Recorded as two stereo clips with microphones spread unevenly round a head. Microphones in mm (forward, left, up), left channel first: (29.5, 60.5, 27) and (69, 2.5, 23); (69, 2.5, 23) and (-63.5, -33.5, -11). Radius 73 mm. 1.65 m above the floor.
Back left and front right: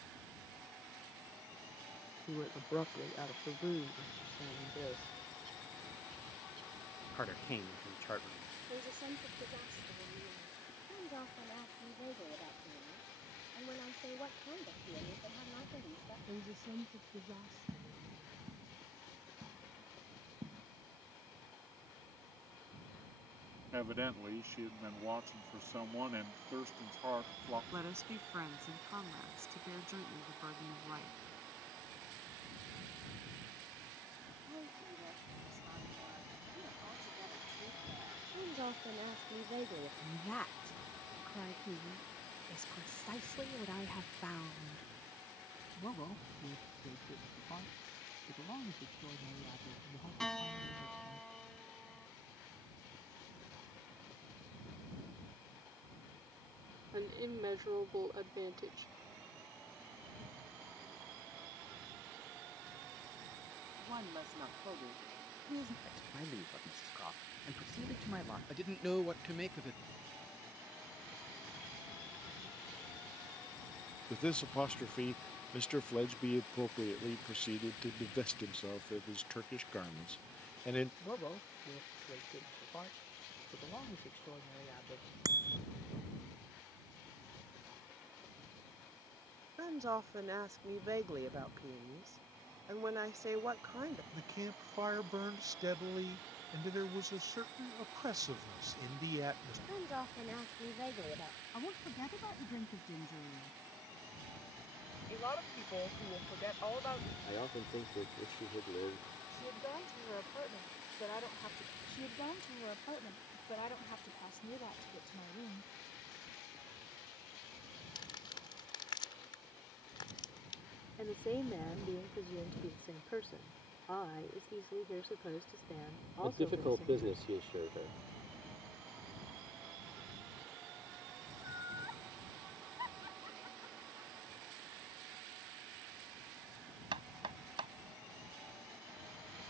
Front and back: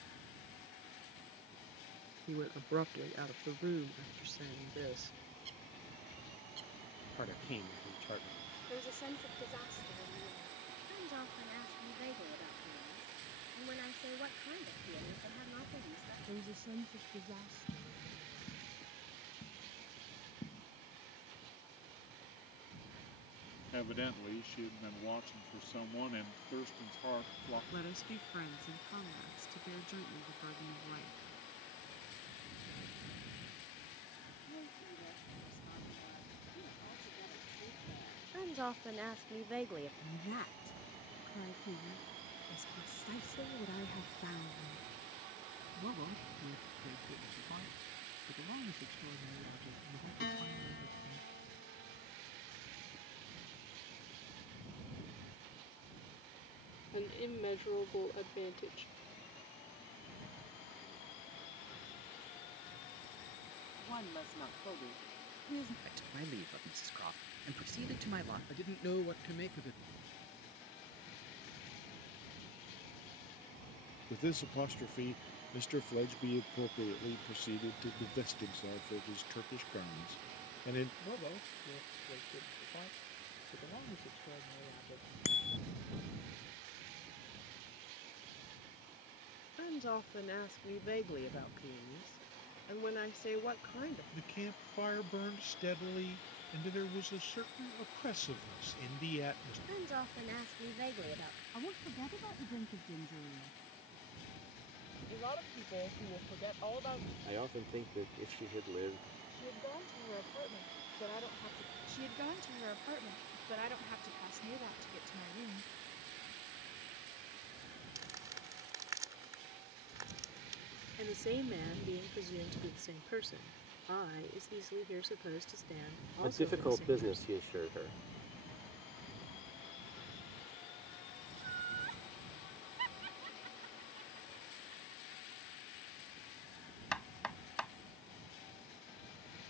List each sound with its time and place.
2.3 s a woman speaking: 160° right
4.7 s a bird: 115° right
7.1 s a man speaking: 70° left
8.7 s a woman speaking: 60° right
10.9 s a woman speaking: 170° right
16.3 s a woman speaking: 115° right
17.7 s footsteps: 15° right; by 20.6 s 40° right
23.7 s a man speaking: 5° right
27.7 s a woman speaking: 5° right
34.5 s a woman speaking: 10° right
38.3 s a woman speaking: 80° right
40.0 s a woman speaking: 50° left
45.8 s a man speaking: 175° right
50.2 s a piano: 40° left
56.9 s a woman speaking: 30° right
63.8 s a woman speaking: 35° right
65.8 s a man speaking: 140° right
68.5 s a man speaking: 30° left
74.1 s a man speaking: 50° left
81.0 s a man speaking: 65° left
85.2 s a bicycle bell: 25° right
89.6 s a woman speaking: 10° right
94.1 s a man speaking: 20° right
99.7 s a woman speaking: 145° right
101.5 s a woman speaking: 80° left
105.1 s a woman speaking: 70° left
107.2 s a man speaking: 140° left
109.3 s a woman speaking: 80° left
111.9 s a woman speaking: 160° left
118.0 s crumpling: 120° left
121.0 s a woman speaking: 160° right
126.2 s a man speaking: 90° right
131.4 s laughter: 125° right
136.9 s knocking: 65° right